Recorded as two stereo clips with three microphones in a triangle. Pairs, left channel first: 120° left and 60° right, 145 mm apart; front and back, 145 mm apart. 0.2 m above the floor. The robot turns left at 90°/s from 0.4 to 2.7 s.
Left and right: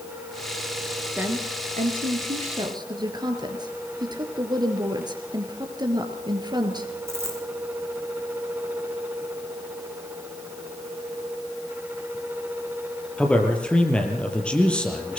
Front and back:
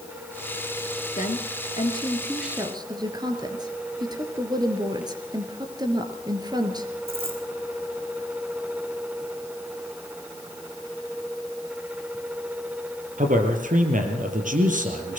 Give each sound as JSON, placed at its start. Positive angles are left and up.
{"t": 1.1, "sound": "a woman speaking", "azimuth_deg": 20, "distance_m": 3.0}
{"t": 7.1, "sound": "a dropped coin", "azimuth_deg": -130, "distance_m": 3.5}
{"t": 13.2, "sound": "a man speaking", "azimuth_deg": -160, "distance_m": 4.5}